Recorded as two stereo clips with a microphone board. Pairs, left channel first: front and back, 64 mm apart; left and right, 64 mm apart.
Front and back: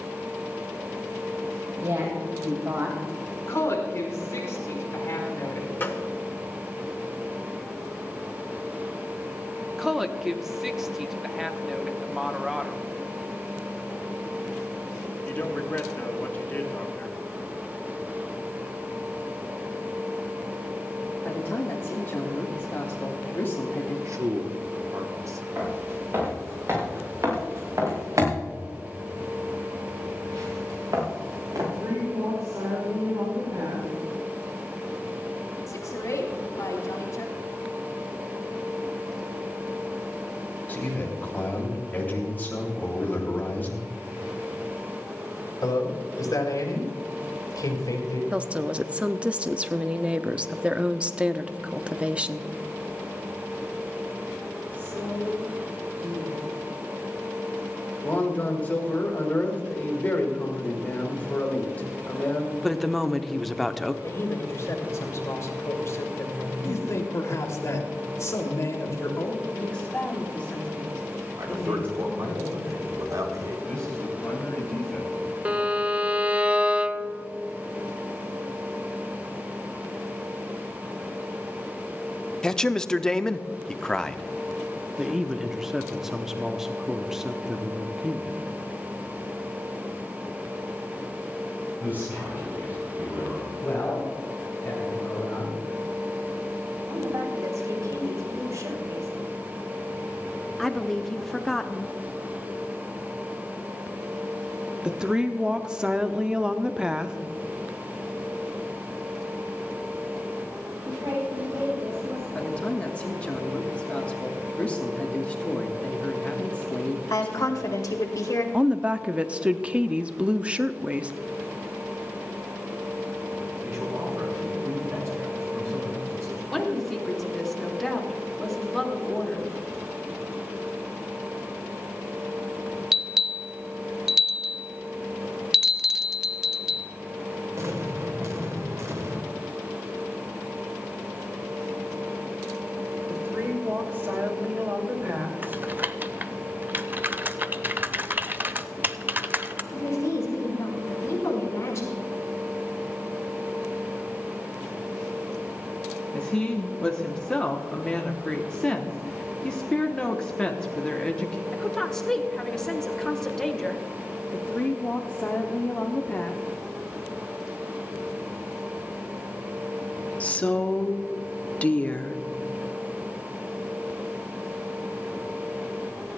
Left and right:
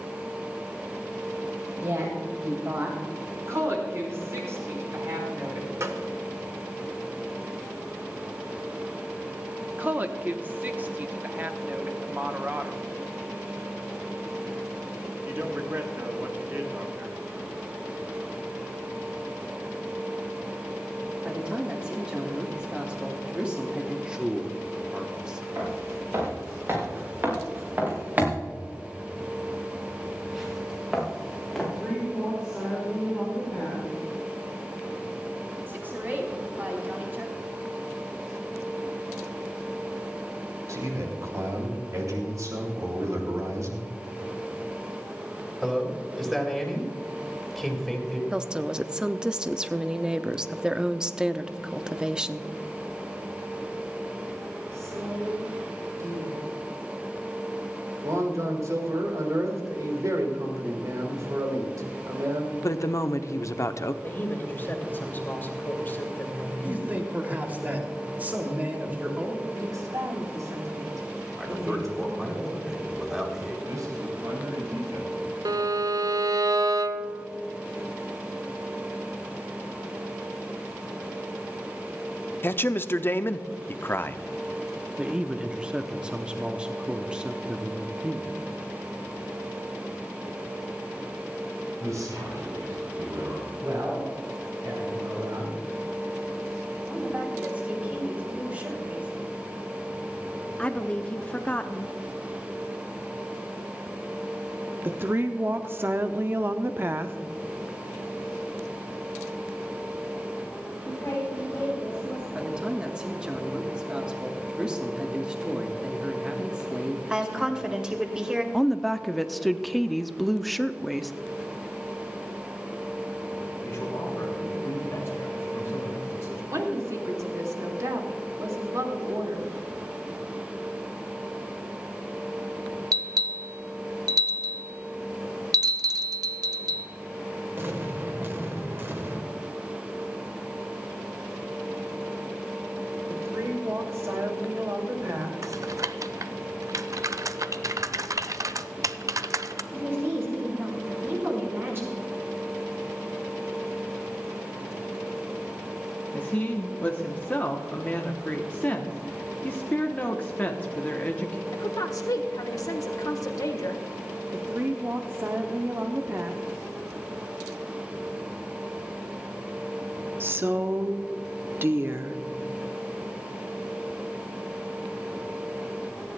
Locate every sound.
1.8 s a woman speaking: 135° right, 2.5 m
3.5 s a woman speaking: 45° right, 5 m
5.8 s a gunshot: 55° right, 1.3 m
9.8 s a woman speaking: 100° right, 1.0 m
15.2 s a man speaking: 50° right, 1.9 m
21.2 s a man speaking: 30° right, 1.5 m
24.1 s a man speaking: 160° right, 1.4 m
25.6 s footsteps: 130° right, 6 m; by 31.7 s 175° left, 5 m
31.6 s a woman speaking: 165° right, 5.5 m
35.7 s a woman speaking: 30° right, 4 m
40.7 s a man speaking: 60° right, 3.5 m
45.6 s a man speaking: straight ahead, 4 m
48.3 s a woman speaking: 140° right, 0.6 m
54.7 s a woman speaking: 125° right, 4 m
58.0 s a man speaking: 60° right, 3.5 m
62.6 s a woman speaking: 90° left, 0.9 m
64.0 s a man speaking: 35° left, 2.5 m
66.6 s a man speaking: 30° right, 2.5 m
69.5 s a woman speaking: 70° right, 4 m
71.4 s a man speaking: 165° right, 3 m
73.7 s a man speaking: 75° right, 6.5 m
75.5 s a violin: 110° right, 0.6 m
82.4 s a man speaking: 75° left, 0.7 m
85.0 s a man speaking: 115° right, 0.8 m
91.8 s a man speaking: 120° right, 5.5 m
93.6 s a man speaking: 55° right, 6.5 m
96.9 s a woman speaking: 155° right, 3.5 m
100.6 s a woman speaking: 75° left, 0.8 m
104.8 s a woman speaking: 110° right, 0.7 m
110.8 s a woman speaking: 150° left, 3.5 m
112.3 s a man speaking: 40° right, 1.2 m
117.1 s a woman speaking: 15° right, 2 m
118.5 s a woman speaking: 175° right, 0.6 m
123.6 s a man speaking: 140° left, 5.5 m
126.5 s a woman speaking: 85° right, 2 m
132.9 s a bell: 95° right, 0.6 m
137.6 s an explosion: 140° right, 1.5 m
143.1 s a woman speaking: 125° right, 2.5 m
145.4 s typing on a keyboard: 120° right, 0.6 m
149.7 s a woman speaking: 40° right, 5.5 m
156.1 s a woman speaking: 60° left, 1.0 m
161.5 s a woman speaking: 80° left, 1.6 m
164.3 s a woman speaking: 55° right, 0.9 m
170.2 s a woman speaking: 55° right, 0.8 m